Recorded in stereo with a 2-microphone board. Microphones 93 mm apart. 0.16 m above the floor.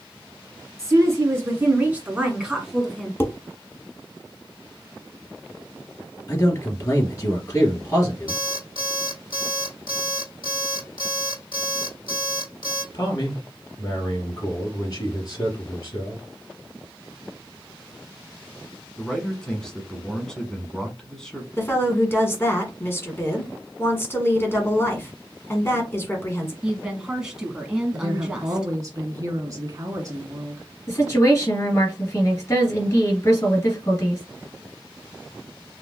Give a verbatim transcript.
As soon as he was within reach, the lion caught hold of him. I don't complain that you are clear and positive. Tommy, Marion called when she had settled herself. The writer thinks that the worms had been brought to the surface. The fellow who does that, Mister Bibb, wants to lead a double life, and that is reprehensible. You've been harsh to her and there unjust. There have always been heroes and cowards in the world. The situation, remarked the Phoenix, does indeed bristle with difficulties.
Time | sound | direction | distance
0.8 | a woman speaking | 30° right (ahead or behind) | 1.8 m
3.2 | dishes clattering | 20° left (ahead or behind) | 0.7 m
6.3 | a man speaking | 40° left (ahead or behind) | 2.5 m
8.3 | an alarm clock | 45° left (ahead or behind) | 2 m
12.9 | a man speaking | 40° left (ahead or behind) | 2.5 m
19.0 | a man speaking | 5° left (ahead or behind) | 1.2 m
21.6 | a woman speaking | 25° left (ahead or behind) | 1.3 m
26.6 | a woman speaking | 5° right (ahead or behind) | 1.1 m
27.9 | a woman speaking | 40° right (ahead or behind) | 1.9 m
30.9 | a woman speaking | 35° left (ahead or behind) | 2.5 m